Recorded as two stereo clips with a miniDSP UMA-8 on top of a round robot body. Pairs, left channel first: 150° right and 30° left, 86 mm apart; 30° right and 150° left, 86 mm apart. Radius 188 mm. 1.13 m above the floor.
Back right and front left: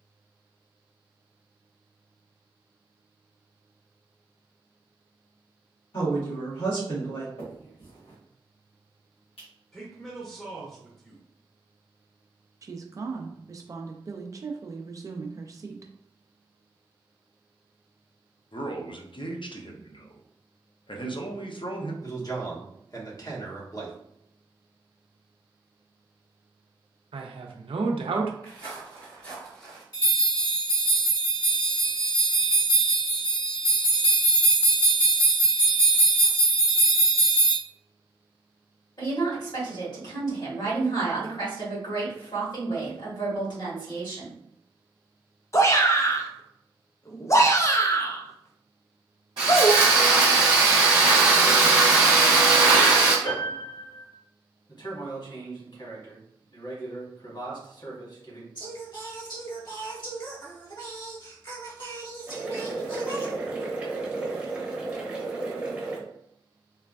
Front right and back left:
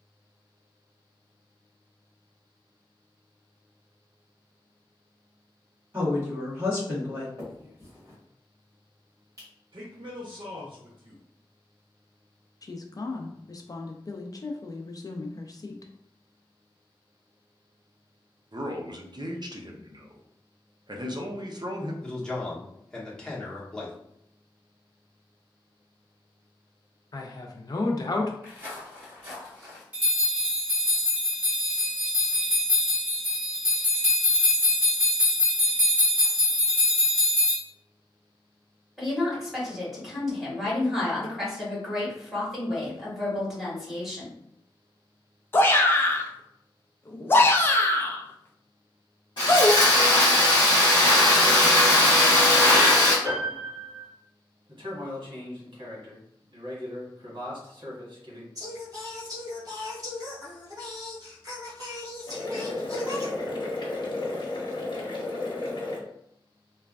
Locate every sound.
5.9 s a woman speaking: 145° right, 1.3 m
7.4 s a finger snap: 155° right, 1.0 m
9.7 s a man speaking: 125° left, 0.6 m
12.6 s a woman speaking: 5° right, 0.5 m
18.5 s a man speaking: 175° right, 0.6 m
22.0 s a man speaking: 110° right, 1.1 m
27.1 s a man speaking: 15° left, 0.6 m
28.4 s footsteps: 170° right, 2.0 m; by 29.8 s 50° left, 1.0 m
29.9 s a bell: 135° right, 1.4 m
39.0 s a woman speaking: 125° right, 2.0 m
45.5 s a shout: 95° right, 0.6 m
49.4 s sawing: straight ahead, 0.6 m
53.2 s a piano: 145° right, 1.5 m
54.7 s a man speaking: 175° left, 1.3 m
58.5 s singing: 170° right, 1.3 m
62.3 s boiling: 45° right, 1.1 m